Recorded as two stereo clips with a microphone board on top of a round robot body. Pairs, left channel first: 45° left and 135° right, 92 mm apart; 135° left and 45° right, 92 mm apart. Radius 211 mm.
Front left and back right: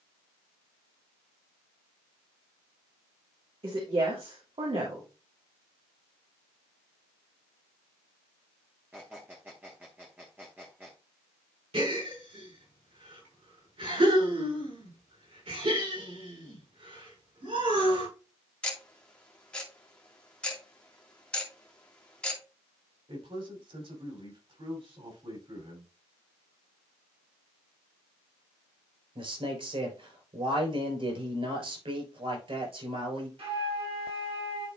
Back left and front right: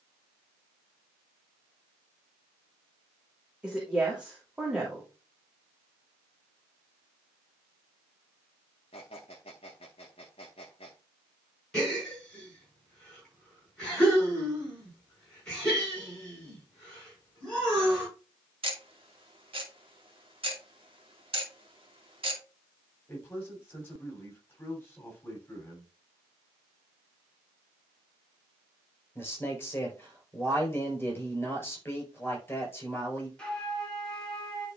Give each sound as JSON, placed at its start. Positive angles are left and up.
{"t": 3.6, "sound": "a woman speaking", "azimuth_deg": -125, "distance_m": 2.5}
{"t": 8.9, "sound": "a squeak", "azimuth_deg": 155, "distance_m": 0.6}
{"t": 11.7, "sound": "a gasp", "azimuth_deg": -145, "distance_m": 6.0}
{"t": 18.6, "sound": "ticking", "azimuth_deg": -35, "distance_m": 2.5}
{"t": 23.1, "sound": "a man speaking", "azimuth_deg": -155, "distance_m": 4.0}
{"t": 29.1, "sound": "a man speaking", "azimuth_deg": -160, "distance_m": 5.5}
{"t": 33.4, "sound": "a flute", "azimuth_deg": -145, "distance_m": 2.5}